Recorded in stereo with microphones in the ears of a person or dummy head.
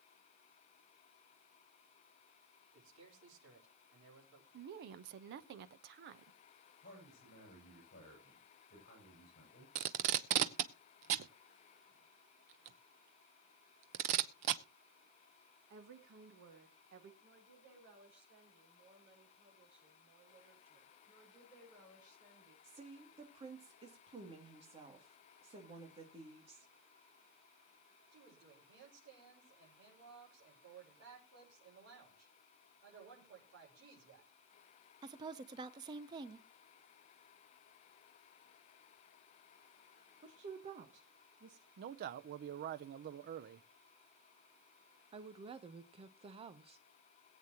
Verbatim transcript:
Could scarcely stir it, and there was but... Miriam said nothing at the time. Pardon the manner you require of me. If I will use my own... Every kind word, every... Nor did they relish spending more money publishing, more literature. Nor did they relish spending... See, the prince is pluming himself, said one of the thieves. She was doing handstands and handwalks and forward and backflips in the lounge. Under one point five G's yet. I suppose it's about the same thing. What did you about? Yes. No doubt we'll be arriving a little early. I would rather have kept the house.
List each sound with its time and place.
2.7 s a man speaking: 75° right (ahead or behind), 5 m
4.5 s a woman speaking: 60° right (ahead or behind), 0.8 m
6.8 s a man speaking: 55° left (ahead or behind), 6 m
9.8 s tape being pulled: 45° right (ahead or behind), 0.6 m
15.7 s a woman speaking: 65° right (ahead or behind), 2 m
17.2 s a woman speaking: 55° right (ahead or behind), 5.5 m
21.1 s a woman speaking: 15° left (ahead or behind), 6.5 m
22.6 s a woman speaking: 25° right (ahead or behind), 2.5 m
28.1 s a woman speaking: 65° right (ahead or behind), 6 m
35.0 s a woman speaking: 30° right (ahead or behind), 0.9 m
40.2 s a woman speaking: 35° right (ahead or behind), 1.4 m
41.8 s a man speaking: 60° right (ahead or behind), 0.6 m
45.1 s a woman speaking: 25° right (ahead or behind), 1.0 m